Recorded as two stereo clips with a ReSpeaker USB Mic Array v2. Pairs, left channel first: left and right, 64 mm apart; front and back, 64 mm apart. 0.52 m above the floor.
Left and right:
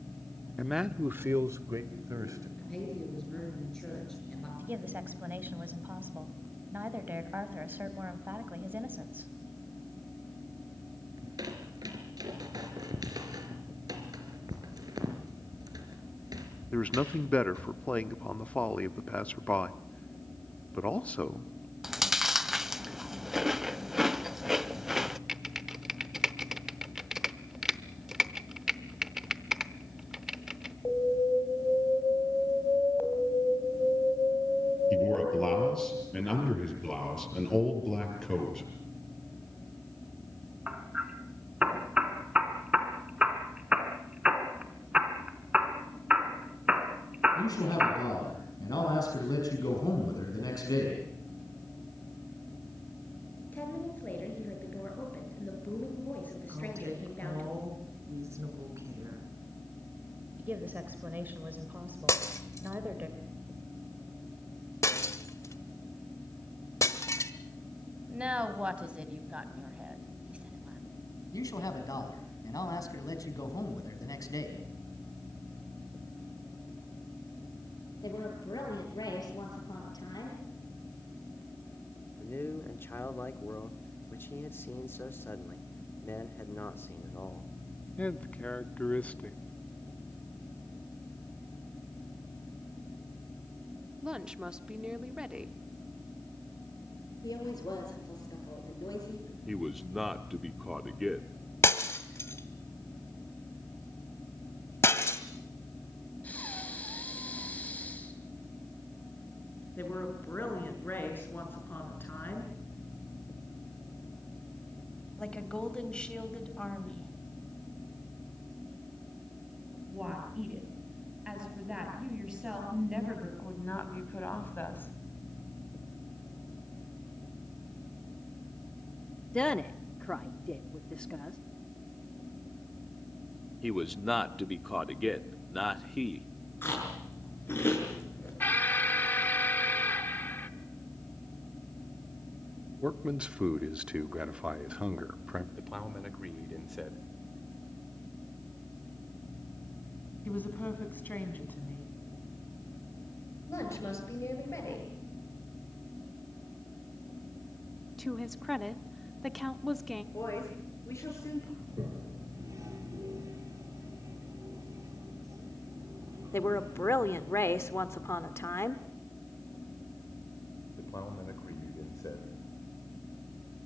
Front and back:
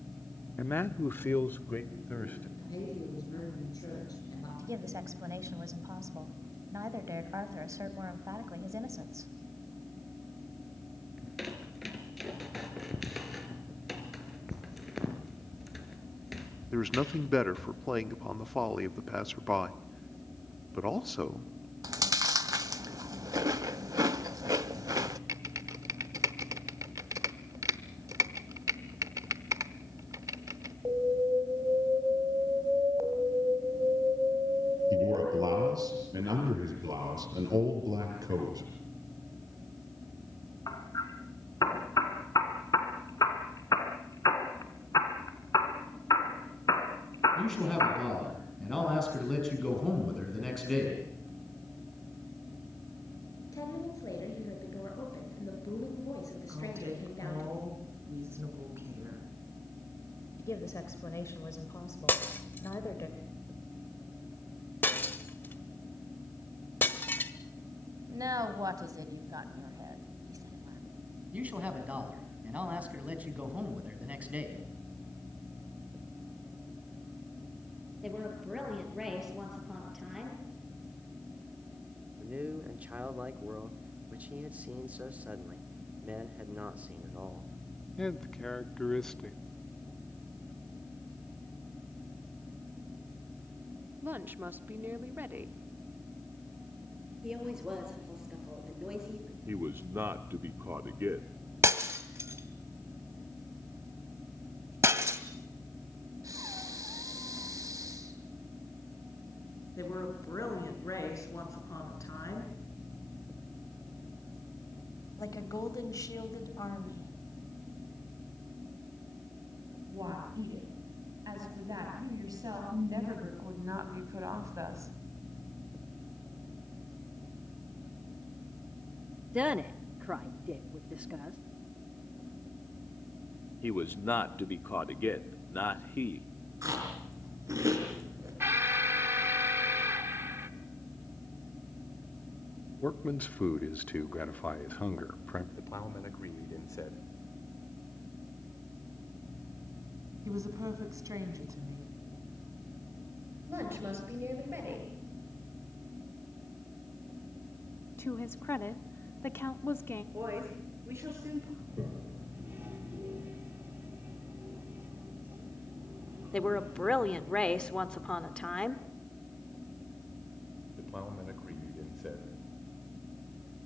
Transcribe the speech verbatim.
A man who feels great thirst. Baby was murdered in church. To give this explanation was impossible. Neither dared Arthur assert more emphatically his innocence. There is nothing better for playing upon the folly of the passer-by, but also he wore a blouse, and under his blouse an old black coat. You shall have a bottle, and I'll ask her to let you go home with her the next day. Ten minutes later, he heard the door open, and the booming voice of the stranger came down to all reasonable care. To give this explanation was impossible. Neither did. Now what is it you've got in your head? He said, laughing. You shall have a dollar, and I'll ask her to let you go home with her the next day. They were a brilliant race once upon a time. A new and childlike world which he had seen so suddenly, men had not seen at all. And characteristic. Lunch must be nearly ready. He always was supposed to hold the noisy. He was not to be caught again. They were a brilliant race once upon a time. Like a golden shielded army. Why, Edith, as for that, you yourself never would not be put off thus. Done it, cried Dick with disgust. He was not to be caught again, not he. Workman's food is to gratify his hunger. The plowman agreed and said, he was a perfect stranger to me. Lunch must be nearly ready. To his credit, the Count was gay. Boys, we shall soon... They were a brilliant race once upon a time. The plowman agreed and said,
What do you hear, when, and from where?
0.6 s a man speaking: 20° left, 0.7 m; by 2.5 s 60° right, 2.5 m
2.6 s a woman speaking: 10° left, 7 m
4.6 s a woman speaking: 145° right, 2.5 m
11.2 s a squeak: 90° right, 3 m
16.7 s a man speaking: 90° left, 0.8 m
21.8 s chewing: 175° right, 0.5 m
25.3 s typing on a keyboard: 170° right, 0.9 m
30.9 s an alarm: 145° left, 3 m
34.9 s a man speaking: 170° left, 9 m
40.7 s hammering: 15° right, 2.5 m
47.4 s a man speaking: 85° left, 6 m
53.5 s a woman speaking: 25° left, 7.5 m
56.5 s a woman speaking: 130° right, 5.5 m
60.4 s a woman speaking: 35° right, 2.5 m
62.1 s breaking glass: 55° left, 1.5 m
68.1 s a woman speaking: 160° right, 3 m
71.3 s a man speaking: 115° left, 4 m
78.0 s a woman speaking: 95° left, 9 m
82.2 s a man speaking: 125° left, 1.1 m
88.0 s a man speaking: 70° left, 0.9 m
94.0 s a woman speaking: 160° right, 1.1 m
97.2 s a woman speaking: 100° left, 8 m
99.5 s a man speaking: 175° right, 0.9 m
101.6 s breaking glass: 135° left, 1.6 m
106.2 s breathing: 155° left, 2.5 m
109.8 s a woman speaking: 35° left, 6.5 m
115.2 s a woman speaking: 15° left, 3 m
119.9 s a woman speaking: 165° right, 9.5 m
123.4 s a woman speaking: 145° left, 3.5 m
129.3 s a woman speaking: 145° left, 0.7 m
133.6 s a man speaking: 5° left, 0.8 m
136.6 s chewing: 145° left, 6.5 m
138.4 s an alarm: 140° left, 1.1 m
142.8 s a man speaking: 35° right, 0.7 m
145.6 s a man speaking: 5° right, 2.0 m
150.2 s a woman speaking: 150° left, 3.5 m
153.5 s a woman speaking: 130° left, 8.5 m
158.0 s a woman speaking: 5° left, 1.0 m
160.1 s a woman speaking: 135° left, 7.5 m
161.6 s a toilet flushing: 125° right, 3 m
166.3 s a woman speaking: 70° left, 1.5 m
170.8 s a man speaking: 95° left, 2 m